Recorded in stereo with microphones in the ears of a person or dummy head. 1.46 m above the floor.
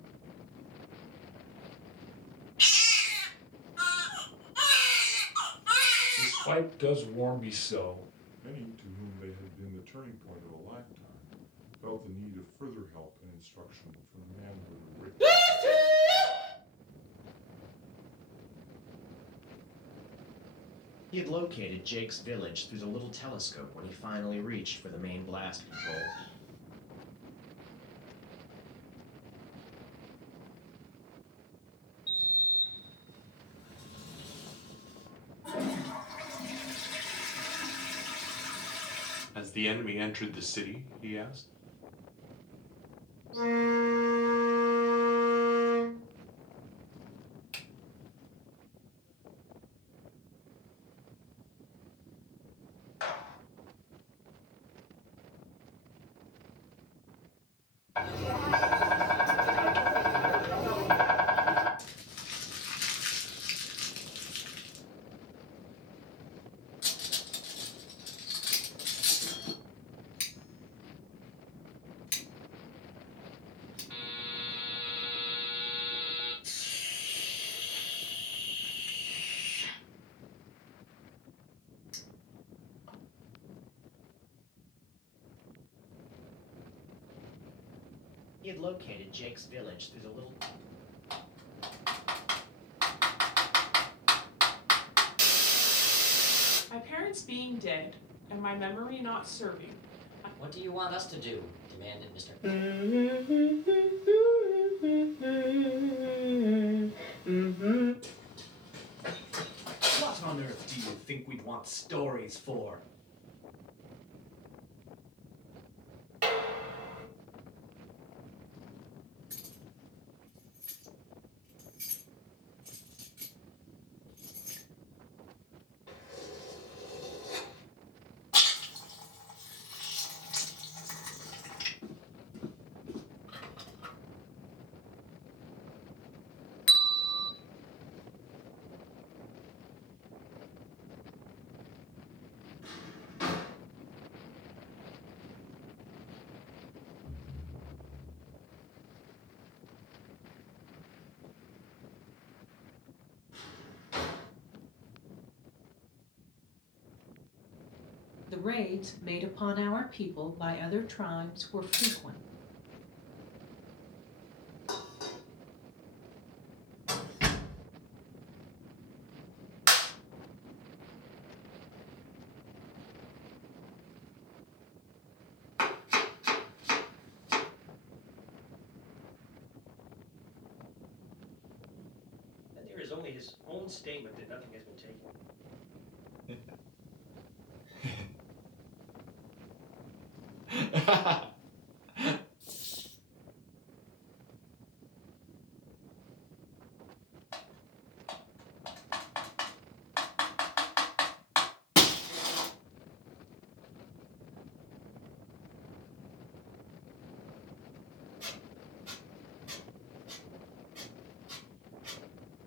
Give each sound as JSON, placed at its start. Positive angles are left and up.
{"t": 2.6, "sound": "a baby crying", "side_deg": 15, "distance_m": 0.8}
{"t": 6.2, "sound": "a man speaking", "side_deg": 50, "distance_m": 1.4}
{"t": 8.4, "sound": "a man speaking", "side_deg": -35, "distance_m": 0.8}
{"t": 15.2, "sound": "a scream", "side_deg": 0, "distance_m": 1.0}
{"t": 21.1, "sound": "a man speaking", "side_deg": 20, "distance_m": 0.6}
{"t": 25.7, "sound": "a cat meowing", "side_deg": -10, "distance_m": 1.5}
{"t": 32.1, "sound": "a sliding door", "side_deg": 30, "distance_m": 2.0}
{"t": 35.4, "sound": "a toilet flushing", "side_deg": 30, "distance_m": 1.3}
{"t": 39.3, "sound": "a man speaking", "side_deg": 10, "distance_m": 1.0}
{"t": 43.3, "sound": "a flute", "side_deg": -10, "distance_m": 1.5}
{"t": 47.5, "sound": "a finger snap", "side_deg": 10, "distance_m": 1.3}
{"t": 53.0, "sound": "a gunshot", "side_deg": 55, "distance_m": 1.1}
{"t": 58.0, "sound": "tapping", "side_deg": 20, "distance_m": 1.7}
{"t": 61.8, "sound": "crumpling", "side_deg": 50, "distance_m": 0.5}
{"t": 66.8, "sound": "cutlery clinking", "side_deg": 50, "distance_m": 0.7}
{"t": 68.5, "sound": "scissors", "side_deg": 35, "distance_m": 1.2}
{"t": 73.9, "sound": "a buzzer", "side_deg": 5, "distance_m": 0.6}
{"t": 76.4, "sound": "a hiss", "side_deg": 65, "distance_m": 0.8}
{"t": 81.9, "sound": "a clink", "side_deg": 35, "distance_m": 0.8}
{"t": 88.4, "sound": "a man speaking", "side_deg": 15, "distance_m": 1.6}
{"t": 90.4, "sound": "typing on a keyboard", "side_deg": -20, "distance_m": 1.7}
{"t": 95.2, "sound": "a hiss", "side_deg": -50, "distance_m": 0.6}
{"t": 96.7, "sound": "a woman speaking", "side_deg": 55, "distance_m": 1.2}
{"t": 100.4, "sound": "a man speaking", "side_deg": 20, "distance_m": 2.0}
{"t": 102.4, "sound": "singing", "side_deg": 20, "distance_m": 1.4}
{"t": 108.0, "sound": "running footsteps", "side_deg": -20, "distance_m": 1.5}
{"t": 109.9, "sound": "a man speaking", "side_deg": 30, "distance_m": 1.9}
{"t": 116.2, "sound": "dishes clattering", "side_deg": -35, "distance_m": 0.8}
{"t": 119.3, "sound": "keys jangling", "side_deg": -10, "distance_m": 0.6}
{"t": 125.9, "sound": "keys jangling", "side_deg": 25, "distance_m": 1.8}
{"t": 128.3, "sound": "a splash", "side_deg": 25, "distance_m": 1.9}
{"t": 131.8, "sound": "footsteps", "side_deg": 15, "distance_m": 1.5}
{"t": 133.3, "sound": "a squeak", "side_deg": -5, "distance_m": 2.0}
{"t": 136.7, "sound": "a bell", "side_deg": 10, "distance_m": 0.7}
{"t": 142.6, "sound": "a drawer", "side_deg": 20, "distance_m": 0.8}
{"t": 147.0, "sound": "a thud", "side_deg": 15, "distance_m": 1.0}
{"t": 153.3, "sound": "a drawer", "side_deg": 40, "distance_m": 1.6}
{"t": 158.3, "sound": "a woman speaking", "side_deg": 30, "distance_m": 0.8}
{"t": 161.7, "sound": "a camera shutter", "side_deg": 50, "distance_m": 1.5}
{"t": 164.7, "sound": "dishes clattering", "side_deg": 55, "distance_m": 1.2}
{"t": 166.9, "sound": "a door slam", "side_deg": -15, "distance_m": 1.6}
{"t": 169.7, "sound": "a clap", "side_deg": -50, "distance_m": 0.6}
{"t": 175.6, "sound": "chopping", "side_deg": -20, "distance_m": 1.2}
{"t": 182.6, "sound": "a man speaking", "side_deg": -5, "distance_m": 1.5}
{"t": 186.3, "sound": "laughter", "side_deg": -30, "distance_m": 0.6}
{"t": 192.4, "sound": "a dropped coin", "side_deg": 35, "distance_m": 1.9}
{"t": 197.3, "sound": "typing on a keyboard", "side_deg": 10, "distance_m": 0.7}
{"t": 201.8, "sound": "breaking glass", "side_deg": 20, "distance_m": 0.9}
{"t": 208.2, "sound": "a squeak", "side_deg": -10, "distance_m": 2.0}